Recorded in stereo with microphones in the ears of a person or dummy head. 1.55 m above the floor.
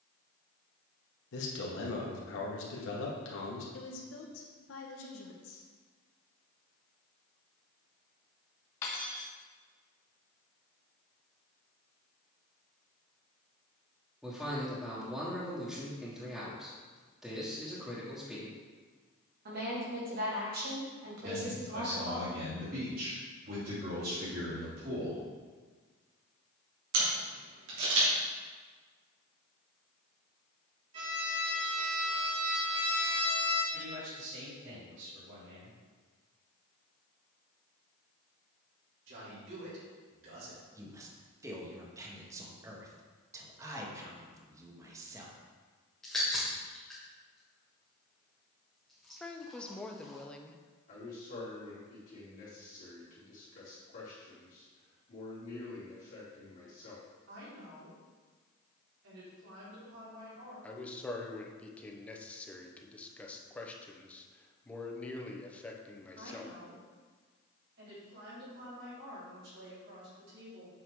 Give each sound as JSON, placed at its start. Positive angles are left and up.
{"t": 1.3, "sound": "a man speaking", "side_deg": 75, "distance_m": 1.7}
{"t": 3.7, "sound": "a woman speaking", "side_deg": 75, "distance_m": 1.3}
{"t": 8.8, "sound": "cutlery clinking", "side_deg": 10, "distance_m": 0.6}
{"t": 14.2, "sound": "a man speaking", "side_deg": 0, "distance_m": 1.5}
{"t": 19.4, "sound": "a woman speaking", "side_deg": -50, "distance_m": 2.0}
{"t": 21.2, "sound": "a man speaking", "side_deg": -50, "distance_m": 3.0}
{"t": 26.9, "sound": "a camera shutter", "side_deg": -75, "distance_m": 2.5}
{"t": 30.9, "sound": "a violin", "side_deg": -35, "distance_m": 2.5}
{"t": 33.7, "sound": "a man speaking", "side_deg": -55, "distance_m": 3.0}
{"t": 39.1, "sound": "a man speaking", "side_deg": -80, "distance_m": 3.0}
{"t": 40.8, "sound": "a woman speaking", "side_deg": -20, "distance_m": 1.4}
{"t": 46.0, "sound": "a crack", "side_deg": 0, "distance_m": 1.3}
{"t": 49.2, "sound": "a woman speaking", "side_deg": 5, "distance_m": 0.7}
{"t": 50.9, "sound": "a man speaking", "side_deg": 45, "distance_m": 3.0}
{"t": 57.3, "sound": "a woman speaking", "side_deg": -65, "distance_m": 3.5}
{"t": 60.6, "sound": "a man speaking", "side_deg": 10, "distance_m": 0.9}
{"t": 66.2, "sound": "a woman speaking", "side_deg": -60, "distance_m": 3.0}